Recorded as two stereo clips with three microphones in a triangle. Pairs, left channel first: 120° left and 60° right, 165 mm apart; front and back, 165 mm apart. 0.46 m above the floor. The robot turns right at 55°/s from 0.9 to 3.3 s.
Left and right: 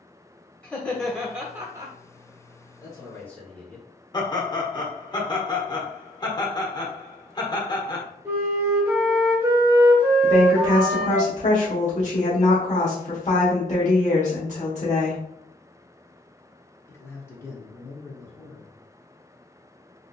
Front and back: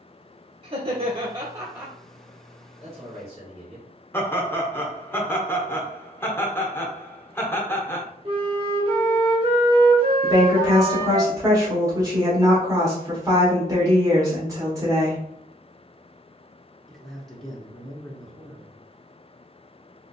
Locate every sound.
0.6 s laughter: 160° right, 1.1 m; by 1.9 s 105° right, 1.1 m
2.8 s a man speaking: 170° left, 1.7 m; by 3.9 s 165° right, 1.7 m
4.1 s laughter: 70° left, 0.9 m
8.2 s a flute: 135° right, 0.9 m
10.2 s a woman speaking: 115° left, 1.0 m
16.9 s a man speaking: 85° left, 0.8 m